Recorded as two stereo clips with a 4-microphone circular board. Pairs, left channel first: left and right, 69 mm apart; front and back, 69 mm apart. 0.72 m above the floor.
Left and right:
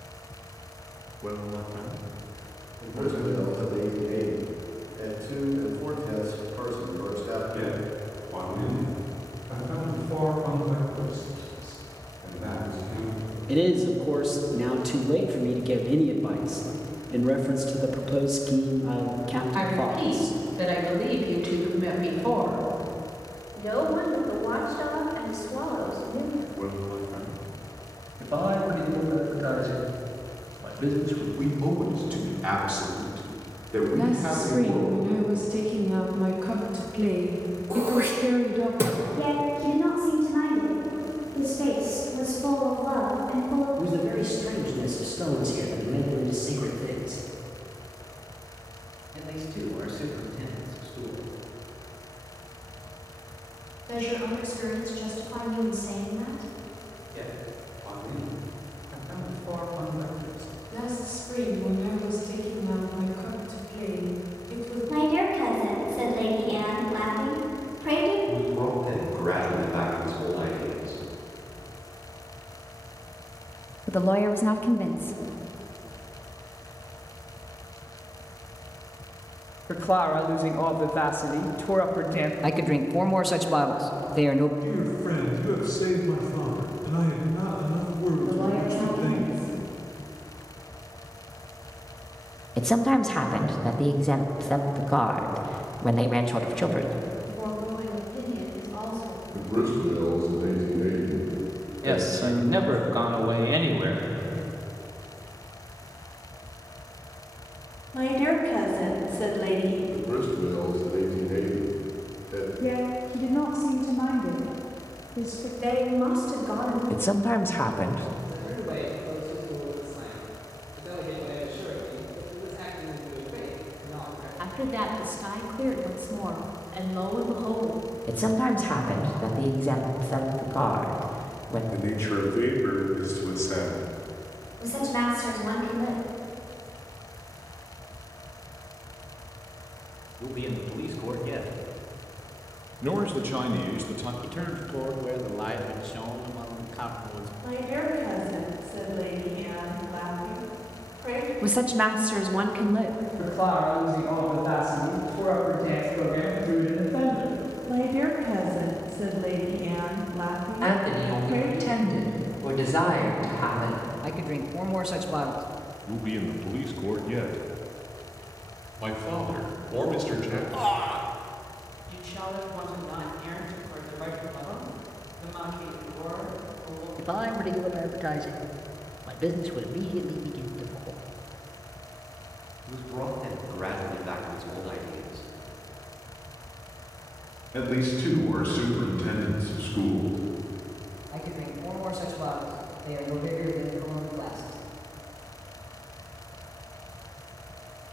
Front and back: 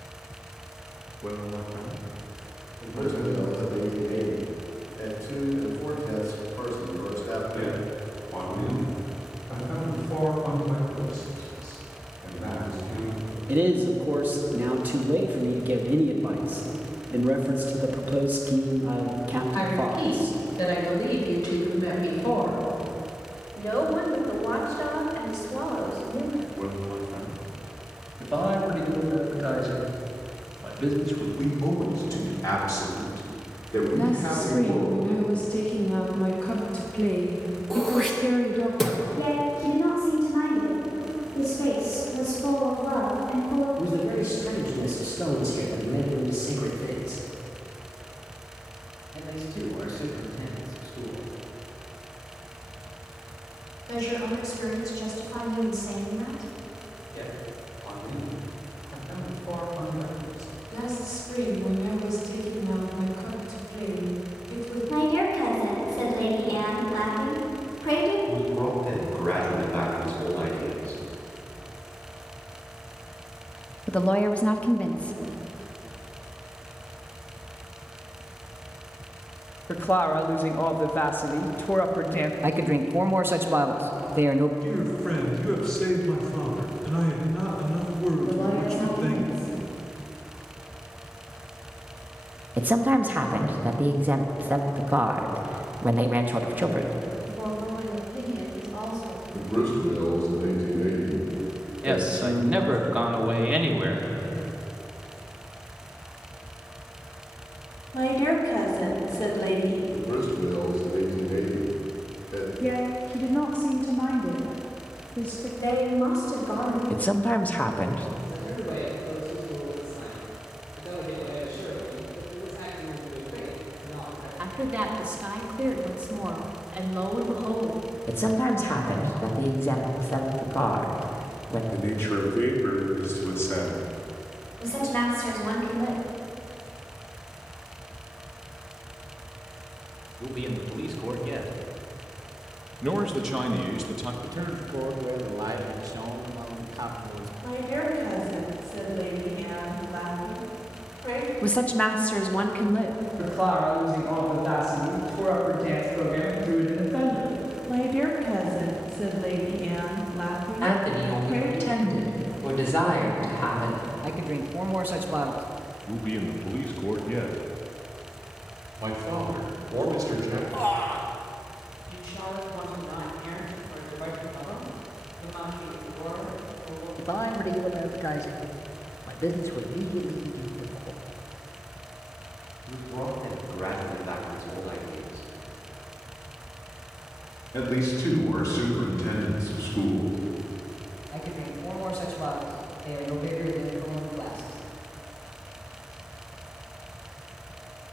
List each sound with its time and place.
1.2 s a man speaking: 30° right, 1.1 m
2.8 s a man speaking: 45° right, 2.5 m
7.5 s a man speaking: 25° right, 3 m
13.5 s a man speaking: 165° right, 1.0 m
19.5 s a woman speaking: 20° right, 2.5 m
23.5 s a woman speaking: 50° left, 2.5 m
26.6 s a man speaking: 75° left, 1.2 m
28.2 s a man speaking: 95° right, 1.5 m
31.4 s a man speaking: 25° right, 1.9 m
34.0 s a woman speaking: 45° right, 0.8 m
37.7 s throat clearing: 85° right, 0.8 m
39.2 s a woman speaking: 25° left, 1.5 m
43.8 s a man speaking: 20° right, 1.3 m
49.1 s a man speaking: 15° right, 2.5 m
53.9 s a woman speaking: 25° left, 3 m
57.1 s a man speaking: 40° right, 2.5 m
60.7 s a woman speaking: 25° left, 3 m
64.9 s a woman speaking: 25° right, 2 m
68.3 s a man speaking: 55° left, 3 m
73.9 s a woman speaking: 60° left, 0.6 m
79.7 s a woman speaking: 45° left, 0.6 m
82.4 s a man speaking: straight behind, 0.5 m
84.6 s a man speaking: 75° left, 1.9 m
88.2 s a woman speaking: 20° right, 1.9 m
92.6 s a woman speaking: 165° left, 0.6 m
97.2 s a woman speaking: 25° left, 2 m
99.3 s a man speaking: 50° right, 3 m
101.8 s a man speaking: 110° right, 0.9 m
107.9 s a woman speaking: 25° left, 1.7 m
109.9 s a man speaking: 25° left, 1.6 m
112.6 s a woman speaking: 65° left, 0.9 m
115.6 s a woman speaking: 15° right, 2 m
116.9 s a woman speaking: 55° left, 0.5 m
118.3 s a man speaking: 30° right, 1.5 m
124.4 s a woman speaking: 130° right, 1.1 m
128.1 s a woman speaking: 35° left, 1.0 m
131.7 s a man speaking: 45° left, 1.3 m
134.6 s a woman speaking: 45° left, 3.5 m
140.2 s a man speaking: 90° left, 1.1 m
142.8 s a man speaking: 105° right, 0.7 m
144.2 s a man speaking: 170° left, 0.8 m
147.4 s a woman speaking: 35° right, 2.5 m
151.4 s a woman speaking: 45° right, 0.6 m
153.2 s a woman speaking: 80° left, 1.5 m
157.7 s a woman speaking: 80° right, 0.8 m
160.6 s a woman speaking: 50° left, 1.9 m
164.0 s a man speaking: 155° right, 0.6 m
165.9 s a man speaking: 5° left, 0.6 m
168.8 s a man speaking: 175° right, 1.2 m
170.5 s a man speaking: straight ahead, 1.1 m
171.9 s a woman speaking: 5° left, 2.5 m
177.0 s a man speaking: 20° right, 0.7 m
182.7 s a man speaking: 5° left, 1.4 m
187.5 s a man speaking: 30° left, 1.9 m
191.1 s a man speaking: 55° right, 2.5 m